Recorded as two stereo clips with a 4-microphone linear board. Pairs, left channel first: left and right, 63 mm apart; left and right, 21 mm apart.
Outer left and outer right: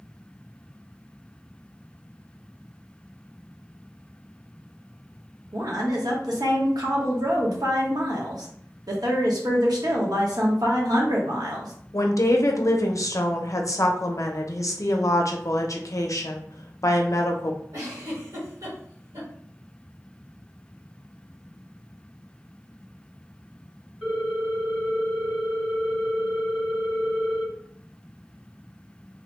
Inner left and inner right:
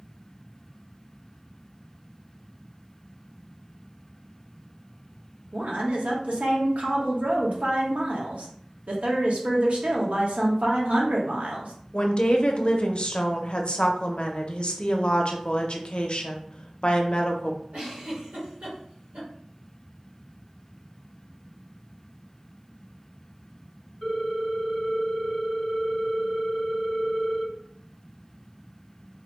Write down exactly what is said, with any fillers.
One is up the same cobbled road five miles. The third is further still by some five hundred miles. When David Livingstone had supplemented his theological education by a medical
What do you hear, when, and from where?
5.5 s a woman speaking: 80° right, 0.9 m
11.9 s a woman speaking: 55° left (ahead or behind), 0.5 m
17.7 s a giggle: 75° right (ahead or behind), 1.6 m
24.0 s a ringtone: 10° right (ahead or behind), 1.1 m